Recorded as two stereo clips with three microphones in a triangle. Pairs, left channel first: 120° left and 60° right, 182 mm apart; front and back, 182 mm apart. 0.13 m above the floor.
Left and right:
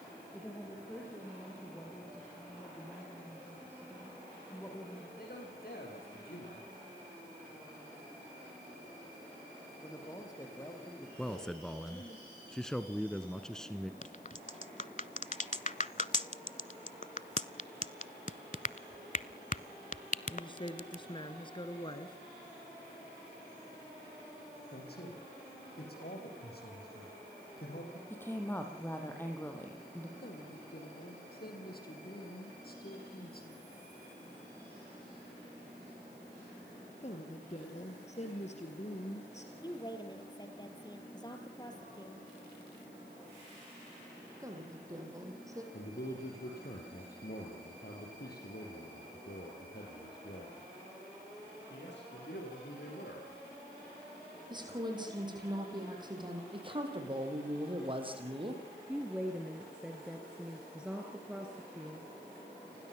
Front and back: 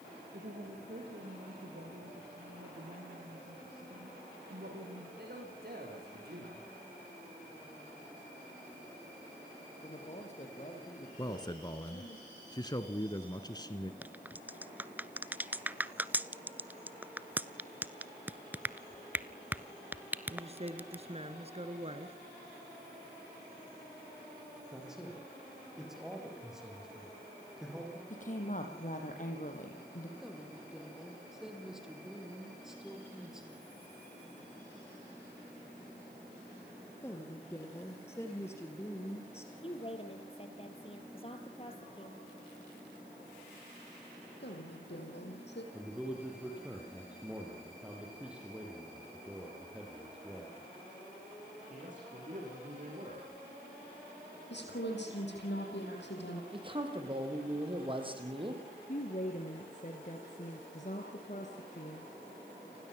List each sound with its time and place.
0.3 s a woman speaking: 160° right, 4.5 m
5.2 s a man speaking: 150° left, 8.5 m
9.8 s a man speaking: 50° left, 5 m
11.2 s a man speaking: 35° left, 1.2 m
14.0 s a crack: 105° left, 0.5 m
20.3 s a woman speaking: 160° left, 1.9 m
24.7 s a man speaking: 95° left, 7 m
28.1 s a woman speaking: 40° left, 5 m
30.2 s a woman speaking: 95° left, 4.5 m
37.0 s a woman speaking: 75° left, 3 m
39.6 s a woman speaking: 55° left, 3 m
44.4 s a woman speaking: 10° left, 6 m
45.7 s a man speaking: 95° left, 5 m
51.7 s a man speaking: 135° left, 9.5 m
54.5 s a woman speaking: 5° left, 6 m
56.5 s a man speaking: 120° right, 4.5 m
58.9 s a woman speaking: 25° left, 2.5 m